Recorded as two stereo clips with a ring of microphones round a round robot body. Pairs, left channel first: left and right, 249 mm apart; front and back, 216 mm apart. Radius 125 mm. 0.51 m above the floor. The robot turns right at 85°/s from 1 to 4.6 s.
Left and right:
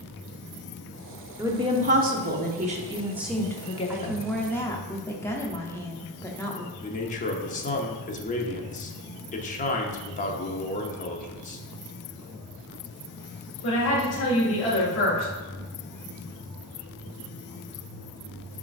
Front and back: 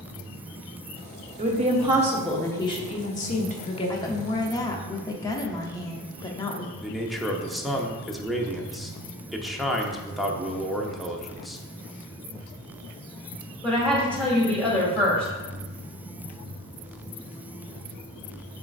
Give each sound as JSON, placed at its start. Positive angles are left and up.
{"t": 1.4, "sound": "a woman speaking", "azimuth_deg": -165, "distance_m": 0.8}
{"t": 3.9, "sound": "a woman speaking", "azimuth_deg": -30, "distance_m": 0.8}
{"t": 6.8, "sound": "a man speaking", "azimuth_deg": 90, "distance_m": 0.8}
{"t": 13.6, "sound": "a woman speaking", "azimuth_deg": 85, "distance_m": 1.8}